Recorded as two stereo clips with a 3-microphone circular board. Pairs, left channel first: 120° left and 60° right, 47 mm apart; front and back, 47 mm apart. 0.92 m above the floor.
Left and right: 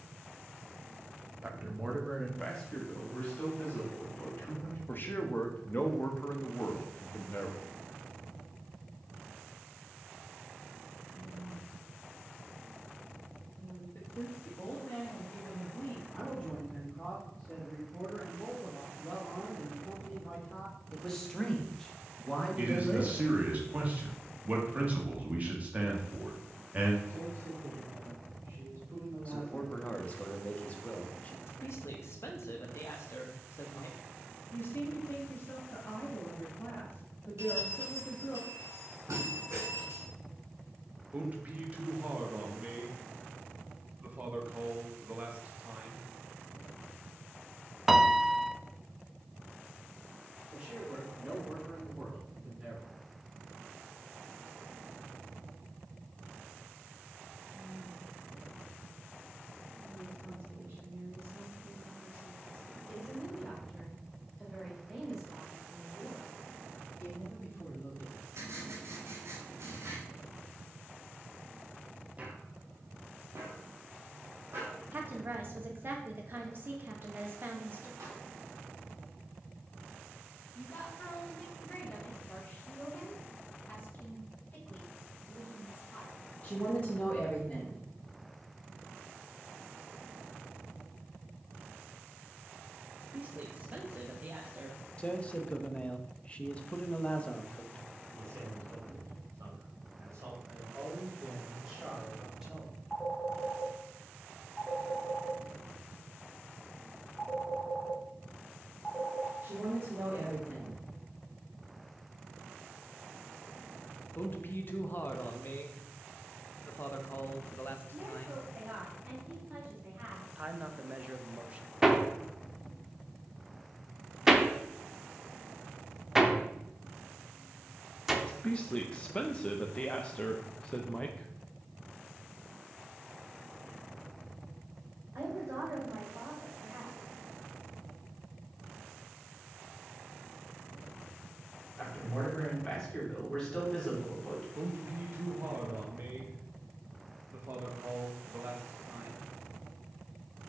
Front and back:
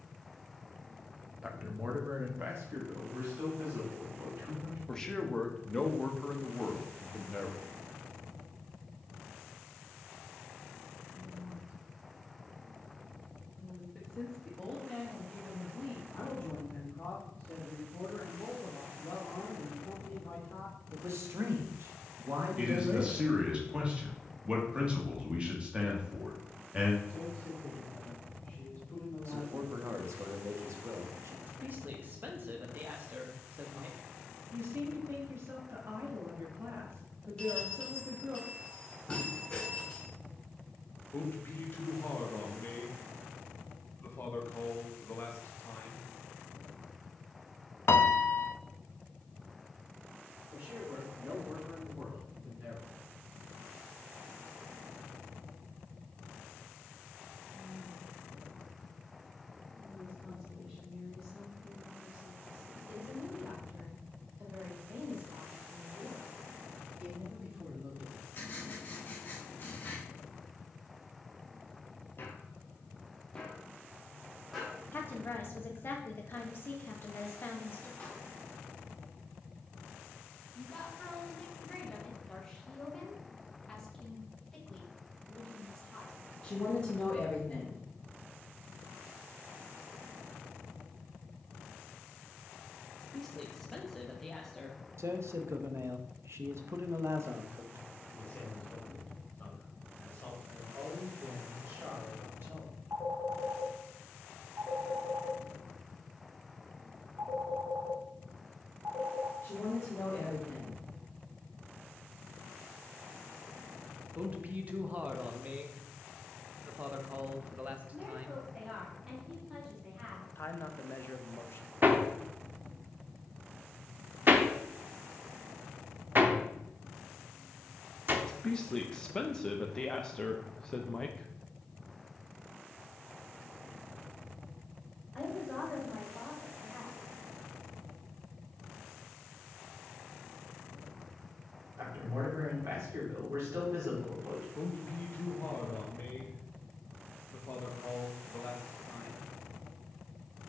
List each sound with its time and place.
1.4 s a man speaking: 110° right, 1.1 m; by 4.8 s 165° left, 3 m
4.9 s a man speaking: 75° left, 1.0 m
11.1 s a woman speaking: 125° right, 3.5 m
13.9 s a woman speaking: 85° left, 1.5 m
16.1 s a man speaking: 40° left, 1.6 m
20.9 s a man speaking: 160° right, 0.9 m
22.6 s a man speaking: 115° right, 1.7 m
27.1 s a man speaking: 45° right, 2.5 m
29.2 s a man speaking: straight behind, 1.2 m
31.5 s a woman speaking: 135° left, 1.3 m
34.5 s a woman speaking: 155° left, 1.8 m
37.4 s a bell: 70° right, 4 m
41.1 s a man speaking: 10° right, 1.4 m
47.9 s a piano: 25° left, 0.6 m
50.5 s a man speaking: 130° right, 3.5 m
57.4 s a woman speaking: 100° right, 3 m
62.9 s a woman speaking: 145° right, 4 m
67.0 s a man speaking: 130° left, 2.5 m
68.4 s writing: 45° right, 1.9 m
72.2 s footsteps: 10° right, 1.3 m; by 74.8 s 90° right, 3 m
74.9 s a woman speaking: 25° right, 1.5 m
78.0 s a pop: 60° right, 3.5 m
80.5 s a woman speaking: 75° left, 1.4 m
86.4 s a woman speaking: 60° left, 1.6 m
93.0 s a woman speaking: 75° right, 0.8 m
95.0 s a man speaking: 175° right, 0.7 m
98.1 s a man speaking: 50° right, 3 m
100.5 s a man speaking: 145° right, 3.5 m
102.9 s a phone ringing: 160° right, 1.6 m
109.4 s a woman speaking: 30° right, 1.6 m
114.2 s a man speaking: 135° left, 0.9 m
117.9 s a woman speaking: 110° right, 1.9 m
120.3 s a man speaking: 5° right, 0.7 m
121.8 s hammering: 140° right, 0.8 m
128.3 s a woman speaking: 65° left, 0.5 m
135.2 s a woman speaking: 85° right, 3 m
141.8 s a man speaking: 165° right, 2.5 m
144.6 s a man speaking: 30° right, 0.9 m